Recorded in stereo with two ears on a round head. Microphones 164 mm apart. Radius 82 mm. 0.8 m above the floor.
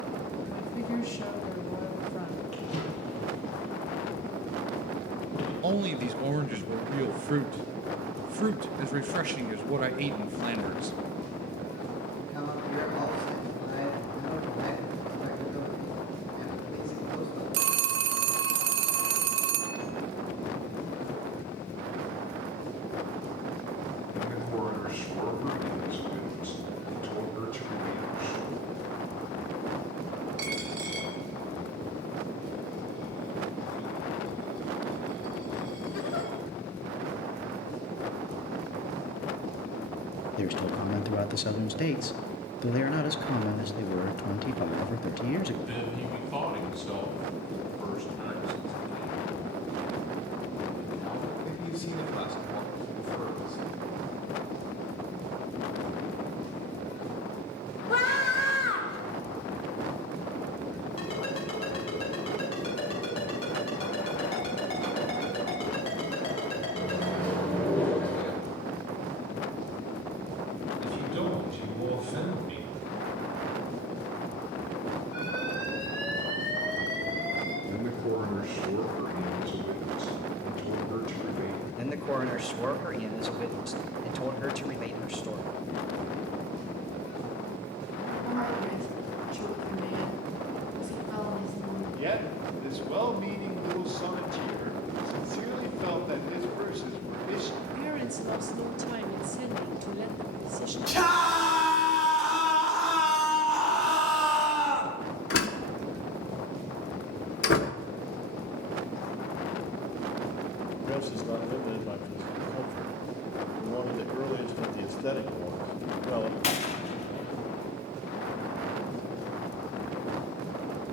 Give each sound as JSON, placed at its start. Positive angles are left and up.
{"t": 0.5, "sound": "a woman speaking", "side_deg": 20, "distance_m": 1.6}
{"t": 2.5, "sound": "a drawer", "side_deg": 40, "distance_m": 7.5}
{"t": 5.6, "sound": "a man speaking", "side_deg": -45, "distance_m": 0.7}
{"t": 12.2, "sound": "a man speaking", "side_deg": 25, "distance_m": 5.5}
{"t": 17.5, "sound": "a phone ringing", "side_deg": -65, "distance_m": 0.8}
{"t": 24.1, "sound": "a man speaking", "side_deg": 10, "distance_m": 5.0}
{"t": 30.4, "sound": "a dropped coin", "side_deg": -70, "distance_m": 3.0}
{"t": 35.9, "sound": "a giggle", "side_deg": 85, "distance_m": 1.6}
{"t": 40.4, "sound": "a man speaking", "side_deg": 50, "distance_m": 1.0}
{"t": 45.6, "sound": "a man speaking", "side_deg": 0, "distance_m": 5.0}
{"t": 51.4, "sound": "a man speaking", "side_deg": 30, "distance_m": 3.0}
{"t": 57.9, "sound": "a scream", "side_deg": 60, "distance_m": 2.0}
{"t": 61.0, "sound": "a ringtone", "side_deg": 30, "distance_m": 5.5}
{"t": 66.8, "sound": "a microwave", "side_deg": 10, "distance_m": 2.0}
{"t": 70.8, "sound": "a man speaking", "side_deg": -35, "distance_m": 4.5}
{"t": 75.1, "sound": "an alarm", "side_deg": -10, "distance_m": 9.0}
{"t": 77.7, "sound": "a man speaking", "side_deg": -55, "distance_m": 2.0}
{"t": 81.8, "sound": "a man speaking", "side_deg": 5, "distance_m": 1.2}
{"t": 88.0, "sound": "a woman speaking", "side_deg": -5, "distance_m": 9.0}
{"t": 92.0, "sound": "a man speaking", "side_deg": -30, "distance_m": 2.0}
{"t": 97.6, "sound": "a woman speaking", "side_deg": -45, "distance_m": 1.5}
{"t": 100.9, "sound": "a scream", "side_deg": 0, "distance_m": 5.5}
{"t": 105.3, "sound": "a door slam", "side_deg": 60, "distance_m": 1.0}
{"t": 110.9, "sound": "a man speaking", "side_deg": 15, "distance_m": 1.4}
{"t": 116.4, "sound": "a gunshot", "side_deg": 35, "distance_m": 0.8}